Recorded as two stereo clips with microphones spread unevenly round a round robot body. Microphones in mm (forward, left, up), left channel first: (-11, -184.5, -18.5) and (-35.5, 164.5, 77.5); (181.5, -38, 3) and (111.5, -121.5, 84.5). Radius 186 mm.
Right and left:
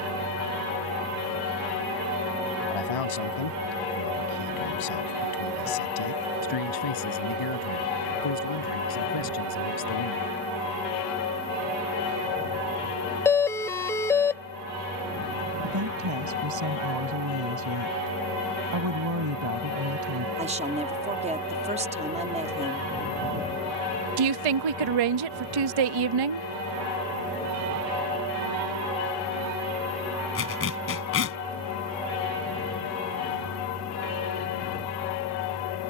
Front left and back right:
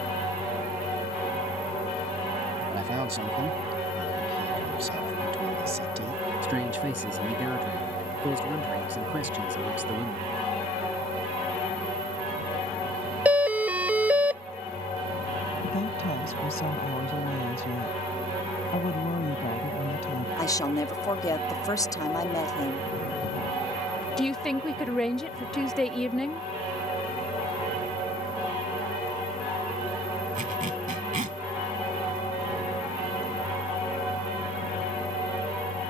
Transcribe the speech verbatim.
I found something. He himself between his set teeth. Strange faces in the garden caused wonderings and questions amongst the women. That task was some hours away as yet. I would worry about it when the time. I shall never forget the first time I met him. Do you think we could arrange it for Tuesday evening?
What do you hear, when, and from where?
2.7 s a man speaking: 90° right
6.4 s a man speaking: 55° right
13.2 s a doorbell: 20° right
15.6 s a woman speaking: 50° left
20.4 s a woman speaking: 15° left
24.2 s a woman speaking: 85° left
30.4 s a zipper: 145° right